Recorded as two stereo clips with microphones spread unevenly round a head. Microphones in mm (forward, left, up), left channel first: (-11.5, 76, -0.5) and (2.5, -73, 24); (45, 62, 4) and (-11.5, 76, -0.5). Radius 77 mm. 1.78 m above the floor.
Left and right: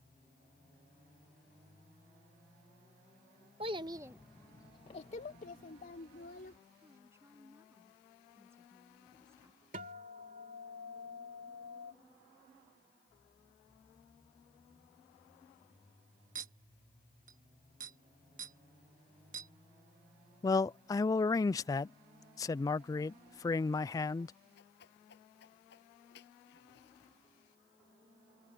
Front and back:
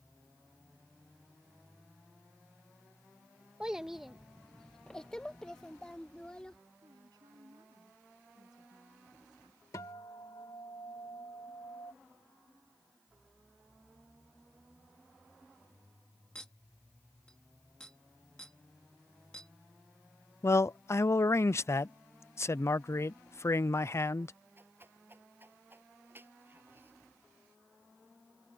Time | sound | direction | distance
3.6 | a child speaking | 110° right | ?
6.8 | a woman speaking | 160° right | ?
9.7 | a guitar | 50° right | ?
16.4 | a clink | 85° right | ?
20.4 | a man speaking | 25° left | ?
24.6 | a whoosh | 115° left | ?